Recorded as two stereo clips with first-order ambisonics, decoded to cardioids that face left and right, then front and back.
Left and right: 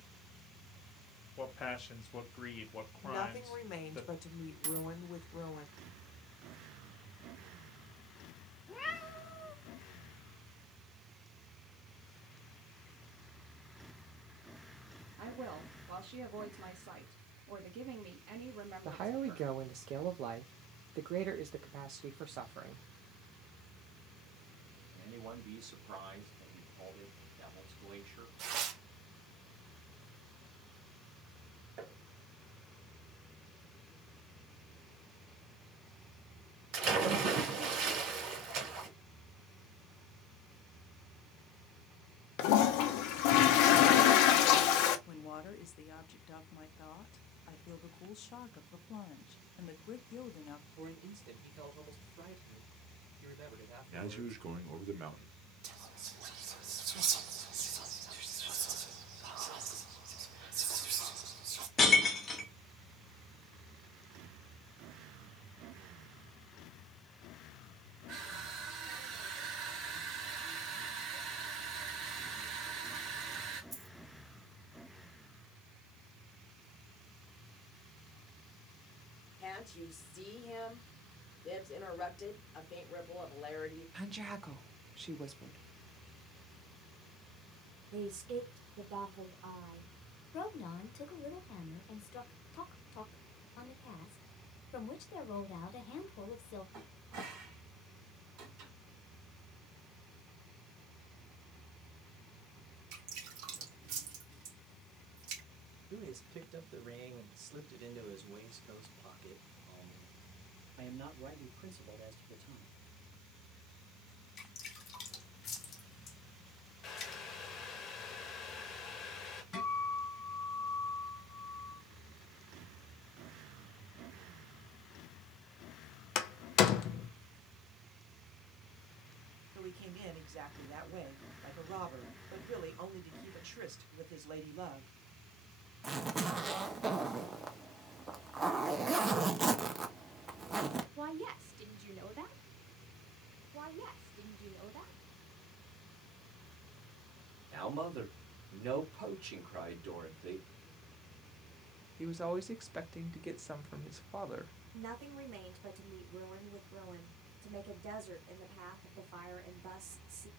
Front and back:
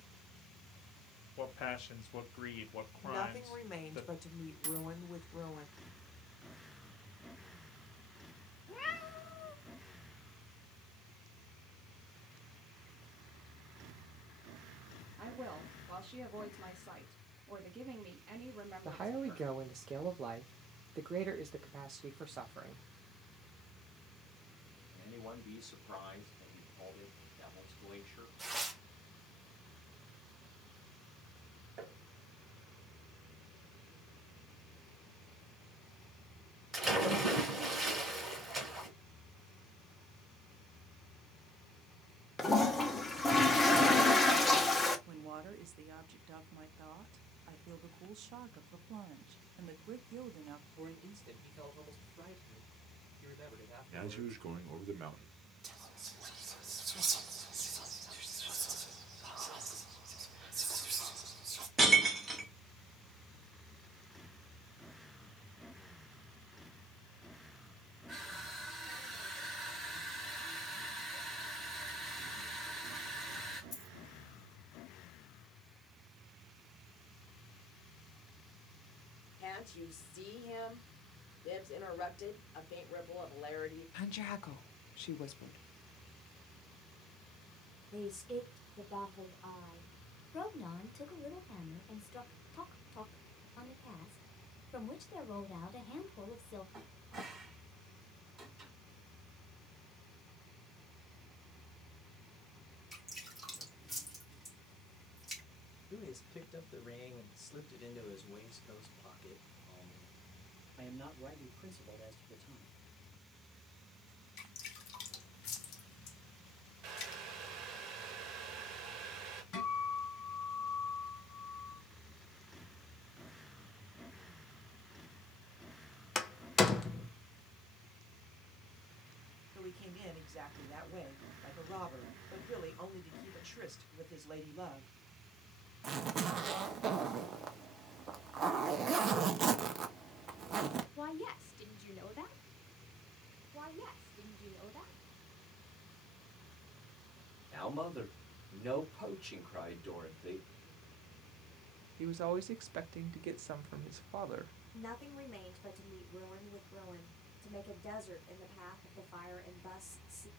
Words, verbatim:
What passions, what greed, what crimes? Nothing remains the... but to meet ruin with ruin. I will, while she avoids my sight, or the giving me any remembrance. The higher we go in the scale of life, the greater is the capacity for suffering. Can anyone be surprised that we called it the Devil's Glacier? When water is the object of my thought, I feel the cool shock of the plunge, and the quick yielding up. For an instant, he felt almost frightened. He remembered it afterwards. As he was going over the mountain. Can't you see him? Bibbs interrupted, a faint ripple of hilarity. Panjaco, she whispered. They escaped the baffled eye. Grognon took a little hammer and struck tock tock on the cask, from which there rolled out a handful of silk. Louis picked up the ring and slipped it into his waistcoat pocket. Um, I am not rightly principled as to the time. Louis came in exactly that way, like a robber, but really only to keep a tryst with his lady love. Why, yes, didn't you know that? Why, yes, didn't you know that? Now, Mother, no poaching, cried Dorothy. He was always expecting to get some from his father. Nothing remained but to meet ruin with ruin, to make a desert in the path of the fire and thus see.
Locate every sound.
1.4 s a man speaking: 30° left, 1.0 m
3.0 s a woman speaking: 60° left, 1.1 m
4.6 s a dropped coin: 120° right, 2.5 m
8.7 s a cat meowing: 45° left, 0.7 m
15.2 s a woman speaking: 105° right, 1.4 m
18.9 s a man speaking: 115° right, 0.6 m
24.9 s a man speaking: 60° right, 1.9 m
28.4 s tearing paper: 100° right, 0.7 m
31.8 s tapping: 130° right, 0.8 m
36.7 s a splash: 105° right, 2.5 m
42.4 s a toilet flushing: 80° left, 0.7 m
45.1 s a woman speaking: 135° left, 0.7 m
50.8 s a man speaking: 120° right, 1.7 m
53.9 s a man speaking: 140° right, 1.0 m
55.6 s whispering: 115° right, 1.5 m
61.8 s breaking glass: 125° left, 1.0 m
68.1 s crushing: 95° right, 1.9 m
73.7 s a dropped coin: 20° right, 1.4 m
79.4 s a woman speaking: 25° left, 1.5 m
83.9 s a woman speaking: 10° right, 0.8 m
87.9 s a woman speaking: 85° right, 2 m
90.3 s a woman speaking: 60° left, 1.2 m
96.7 s a cupboard door: 110° right, 2 m
102.9 s dripping: 90° right, 1.9 m
105.9 s a man speaking: 65° right, 1.3 m
110.8 s a man speaking: 95° right, 1.9 m
114.4 s dripping: 35° left, 1.4 m
116.8 s boiling: 145° left, 1.1 m
119.5 s a guitar: 25° left, 2 m
126.2 s a door slam: 65° left, 0.7 m
129.6 s a man speaking: 100° right, 1.4 m
135.8 s a zipper: 150° right, 0.6 m
141.0 s a woman speaking: 45° right, 0.8 m
143.5 s a woman speaking: 105° right, 0.7 m
147.5 s a man speaking: 95° right, 1.9 m
152.0 s a woman speaking: 175° right, 0.6 m
154.7 s a woman speaking: 70° right, 1.7 m